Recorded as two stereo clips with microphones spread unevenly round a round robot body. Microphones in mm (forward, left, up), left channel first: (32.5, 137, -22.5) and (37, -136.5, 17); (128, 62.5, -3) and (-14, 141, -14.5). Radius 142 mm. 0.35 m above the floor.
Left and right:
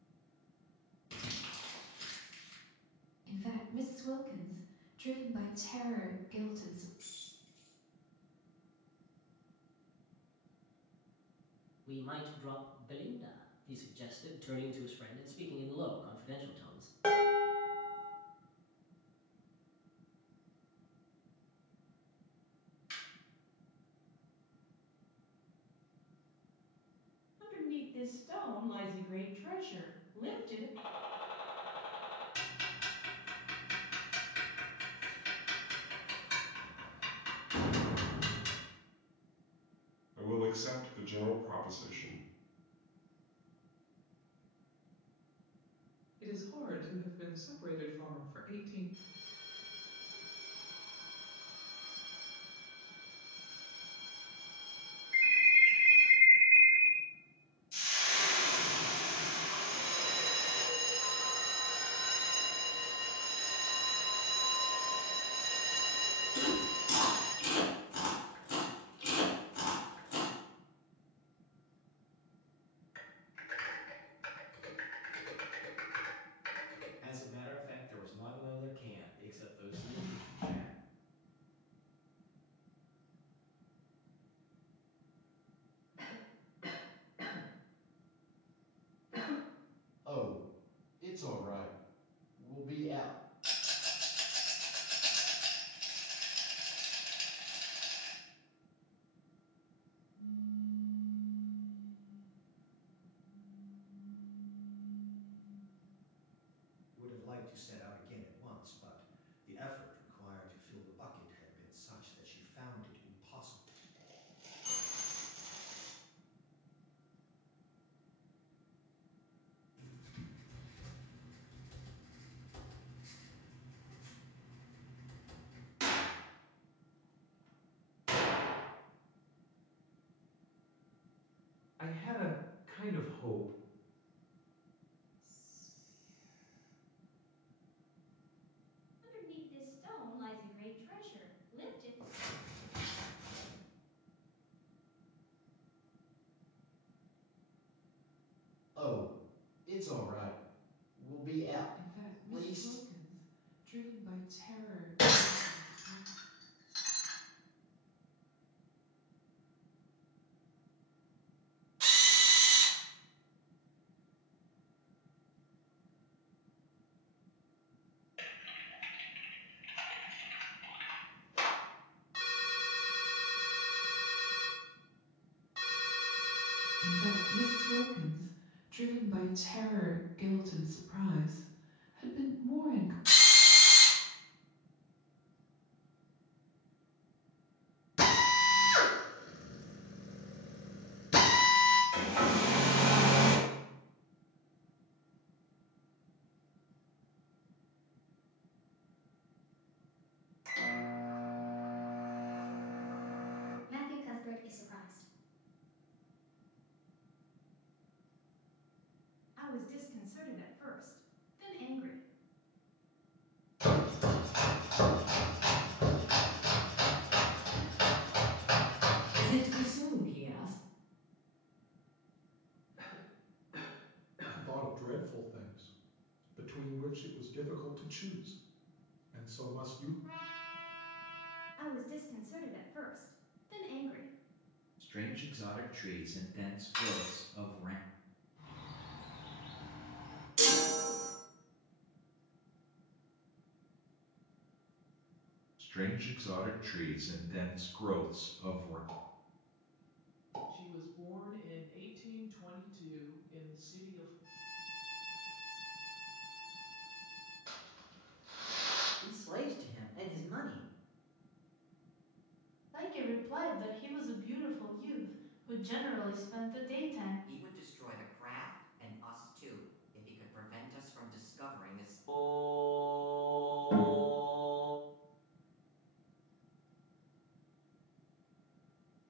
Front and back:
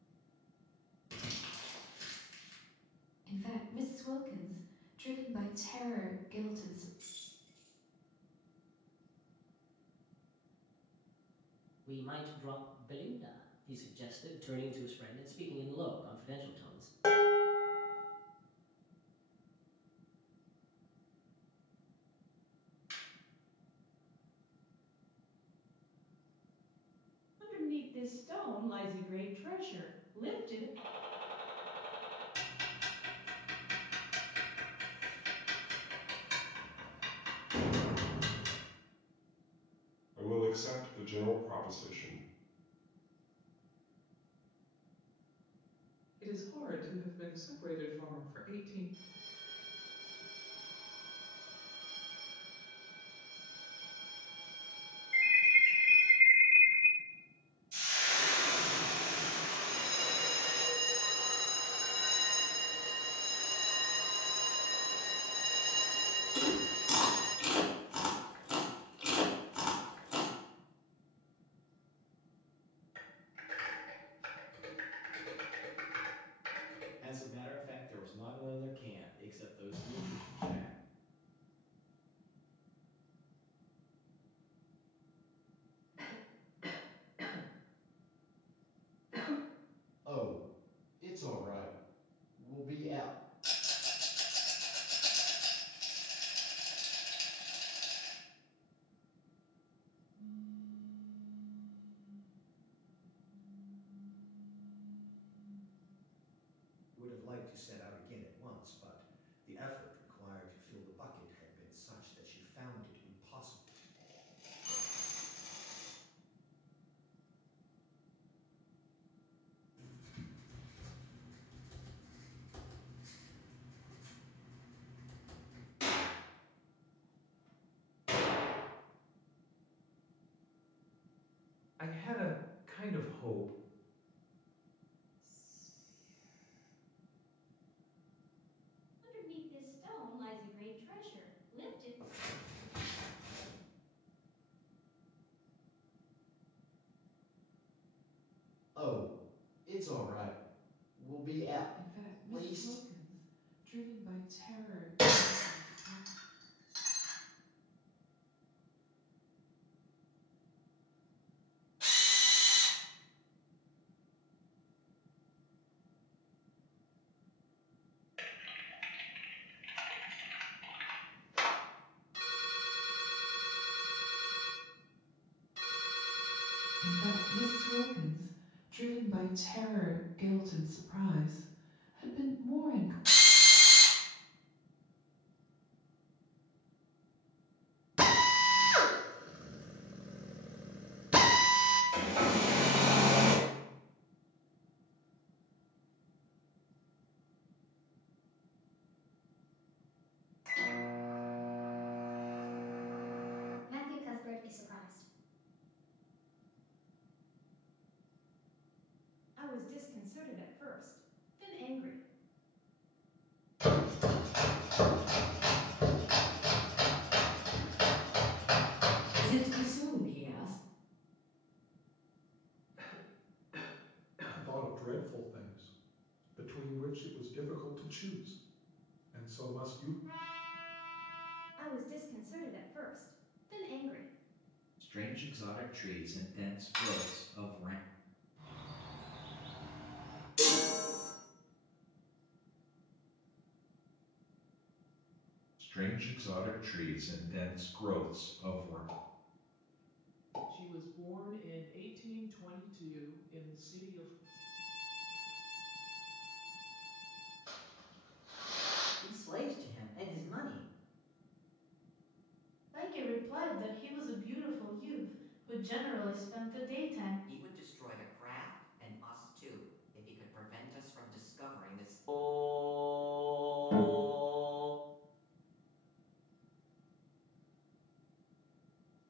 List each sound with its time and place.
1.1 s crumpling: 125° left, 0.9 m
3.3 s a woman speaking: 45° left, 1.3 m
7.0 s keys jangling: 100° left, 1.1 m
11.8 s a man speaking: 140° left, 1.3 m
17.0 s dishes clattering: 30° left, 0.5 m
22.9 s laughter: 90° left, 1.8 m
27.4 s a woman speaking: 110° left, 0.8 m
30.8 s a gunshot: 115° left, 0.6 m
32.4 s ticking: 105° left, 1.8 m
37.5 s an explosion: 110° left, 0.9 m
40.2 s a man speaking: 60° right, 1.5 m
46.2 s a woman speaking: 35° left, 1.6 m
48.9 s a bell: 125° left, 1.4 m
55.1 s an alarm: 120° right, 1.6 m
57.7 s frying: 150° left, 1.0 m
59.7 s a bell: 140° right, 1.1 m
66.3 s chewing: 65° left, 1.1 m
73.0 s typing on a keyboard: 115° left, 1.8 m
77.0 s a man speaking: 105° left, 1.3 m
79.7 s a drawer: 50° left, 1.3 m
86.0 s a cough: 65° left, 0.8 m
90.0 s a man speaking: 135° left, 1.7 m
93.4 s a rattle: 10° left, 0.6 m
100.2 s a pop: 170° left, 1.0 m
107.0 s a man speaking: 95° left, 1.0 m
113.7 s a dropped coin: 20° right, 0.5 m
119.8 s writing: 105° left, 1.5 m
125.8 s a gunshot: 80° right, 0.7 m
131.8 s a man speaking: 65° left, 0.9 m
135.2 s whispering: 50° left, 1.6 m
139.0 s a woman speaking: 105° left, 1.9 m
142.0 s scissors: 135° right, 1.0 m
148.8 s a man speaking: 120° left, 1.7 m
151.8 s a woman speaking: 115° left, 1.4 m
155.0 s breaking glass: 110° left, 0.9 m
161.8 s a drill: 100° right, 0.5 m
168.2 s typing on a keyboard: 70° left, 0.5 m
172.1 s a ringtone: 170° right, 1.3 m
176.8 s a woman speaking: 165° left, 1.3 m
183.1 s a drill: 60° left, 1.0 m
188.0 s a drill: 75° left, 0.5 m
191.9 s a hair dryer: 120° left, 1.6 m
200.4 s a microwave: 115° right, 0.9 m
203.7 s a woman speaking: 125° left, 1.5 m
209.4 s a woman speaking: 130° left, 1.5 m
213.6 s chopping: 45° left, 1.7 m
219.2 s a woman speaking: 130° right, 0.9 m
222.8 s a cough: 60° left, 0.9 m
224.3 s a man speaking: 140° right, 1.1 m
230.0 s a trumpet: 175° left, 1.4 m
231.6 s a woman speaking: 140° left, 0.9 m
234.8 s a man speaking: 140° right, 1.6 m
236.7 s cutlery clinking: 60° left, 1.2 m
238.4 s a bird: 145° left, 0.5 m
240.4 s a chime: 45° right, 0.6 m
245.6 s a man speaking: 145° right, 1.5 m
248.9 s a pop: 130° right, 1.5 m
250.5 s a woman speaking: 5° right, 0.9 m
254.2 s a violin: 80° left, 1.7 m
257.5 s crumpling: 150° right, 0.7 m
259.0 s a man speaking: 75° right, 0.9 m
262.7 s a woman speaking: 135° left, 1.7 m
267.3 s a man speaking: 105° right, 0.9 m
272.1 s singing: 50° left, 0.7 m
273.7 s a guitar: straight behind, 0.9 m